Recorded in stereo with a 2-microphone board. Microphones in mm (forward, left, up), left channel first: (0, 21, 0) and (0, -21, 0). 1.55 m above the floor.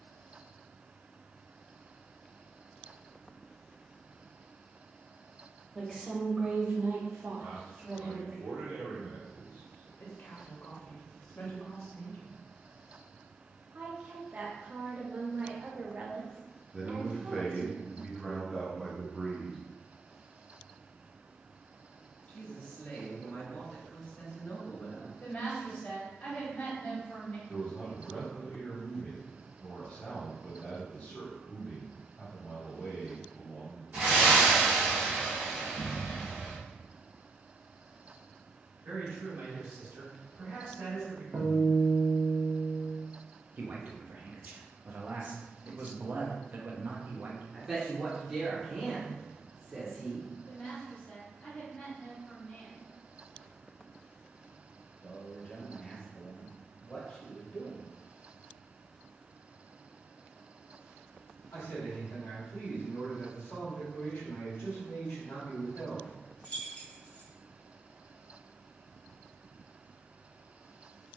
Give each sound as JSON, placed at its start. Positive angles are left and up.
{"t": 5.8, "sound": "a woman speaking", "side_deg": 5, "distance_m": 0.8}
{"t": 7.4, "sound": "a man speaking", "side_deg": -70, "distance_m": 1.3}
{"t": 10.0, "sound": "a woman speaking", "side_deg": 50, "distance_m": 0.8}
{"t": 13.8, "sound": "a woman speaking", "side_deg": -40, "distance_m": 0.6}
{"t": 16.7, "sound": "a man speaking", "side_deg": -5, "distance_m": 0.6}
{"t": 22.3, "sound": "a man speaking", "side_deg": 45, "distance_m": 1.0}
{"t": 25.2, "sound": "a woman speaking", "side_deg": 35, "distance_m": 1.4}
{"t": 27.5, "sound": "a man speaking", "side_deg": 35, "distance_m": 1.5}
{"t": 33.9, "sound": "breathing", "side_deg": -55, "distance_m": 1.5}
{"t": 38.8, "sound": "a man speaking", "side_deg": -65, "distance_m": 1.5}
{"t": 41.3, "sound": "a guitar", "side_deg": -55, "distance_m": 0.8}
{"t": 43.6, "sound": "a man speaking", "side_deg": -45, "distance_m": 0.5}
{"t": 47.5, "sound": "a man speaking", "side_deg": -15, "distance_m": 0.7}
{"t": 50.5, "sound": "a woman speaking", "side_deg": 25, "distance_m": 0.8}
{"t": 55.0, "sound": "a man speaking", "side_deg": 25, "distance_m": 0.8}
{"t": 61.5, "sound": "a man speaking", "side_deg": 80, "distance_m": 1.1}
{"t": 66.4, "sound": "keys jangling", "side_deg": 30, "distance_m": 1.6}